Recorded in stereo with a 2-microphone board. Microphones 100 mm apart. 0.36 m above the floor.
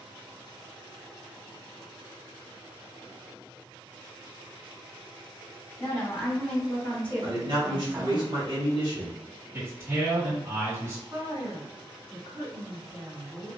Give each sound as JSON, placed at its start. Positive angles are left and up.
{"t": 5.8, "sound": "a woman speaking", "side_deg": 30, "distance_m": 1.2}
{"t": 7.2, "sound": "a man speaking", "side_deg": -55, "distance_m": 1.4}
{"t": 9.5, "sound": "a man speaking", "side_deg": -25, "distance_m": 1.9}
{"t": 11.1, "sound": "a woman speaking", "side_deg": -45, "distance_m": 1.9}